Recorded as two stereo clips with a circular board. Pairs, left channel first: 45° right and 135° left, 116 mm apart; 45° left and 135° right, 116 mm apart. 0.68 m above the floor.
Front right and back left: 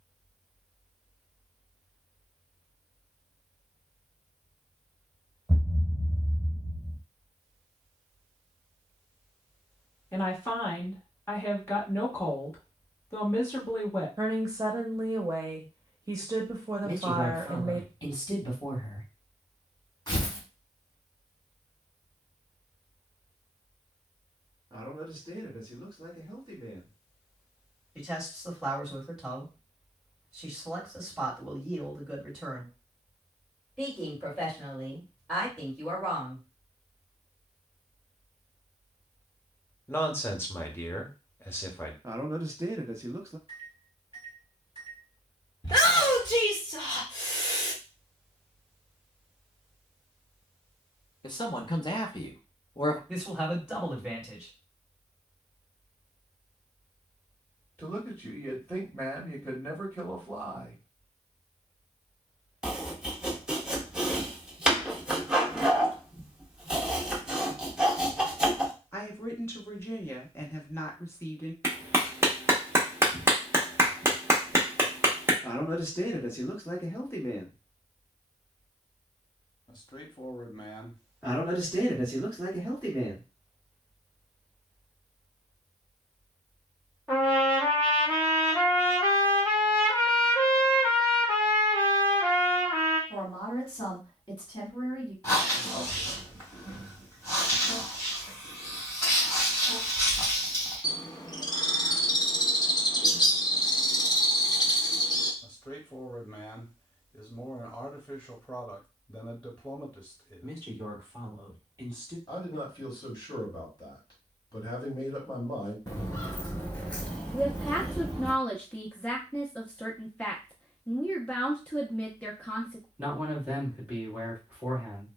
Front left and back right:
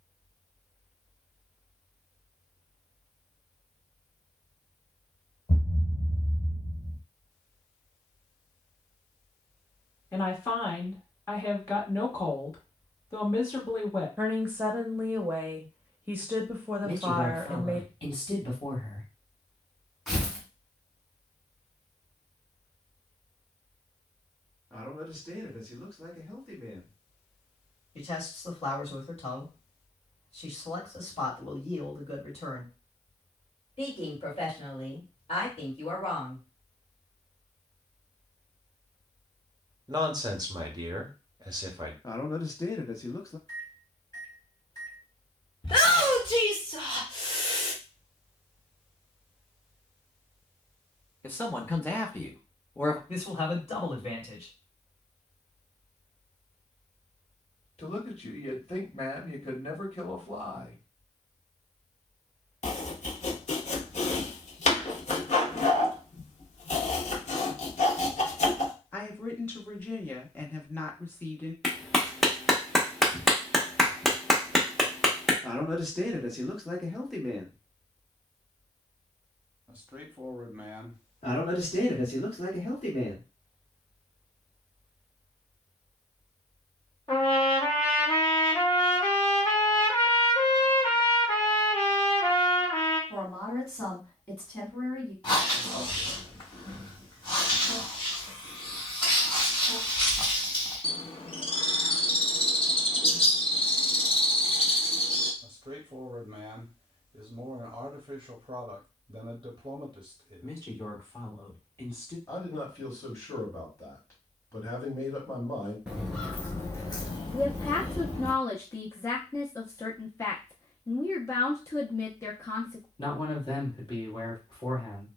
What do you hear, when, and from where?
5.5 s a thud: 45° left, 1.4 m
10.1 s a woman speaking: 5° left, 1.0 m
14.2 s a woman speaking: 165° left, 0.7 m
16.8 s a woman speaking: straight ahead, 1.4 m
20.1 s tearing paper: 45° right, 1.2 m
24.7 s a man speaking: 125° left, 1.4 m
27.9 s a man speaking: 50° left, 1.6 m
33.8 s a woman speaking: 45° left, 1.5 m
39.9 s a man speaking: 105° right, 0.7 m
42.0 s a man speaking: 85° left, 0.6 m
43.5 s a microwave: 95° left, 1.2 m
45.6 s a shout: 5° left, 1.1 m
51.2 s a man speaking: 20° right, 0.7 m
53.1 s a man speaking: 55° left, 1.6 m
57.8 s a man speaking: 35° left, 1.2 m
62.6 s chopping: 50° left, 0.6 m
68.9 s a woman speaking: 5° right, 0.7 m
71.6 s a clap: 130° left, 0.7 m
75.4 s a man speaking: 45° right, 0.7 m
79.7 s a man speaking: 65° right, 0.8 m
81.2 s a man speaking: 40° left, 1.2 m
87.1 s a trumpet: 65° left, 1.5 m
93.1 s a woman speaking: 15° right, 1.4 m
95.2 s breathing: 15° left, 1.5 m
100.8 s a bird: 10° left, 0.5 m
105.4 s a man speaking: 115° right, 0.7 m
110.4 s a woman speaking: 90° left, 1.2 m
112.3 s a man speaking: 10° right, 1.4 m
115.9 s footsteps: 65° right, 0.7 m; by 118.3 s 45° left, 1.2 m
117.3 s a woman speaking: 25° left, 0.5 m
123.0 s a man speaking: 60° left, 1.4 m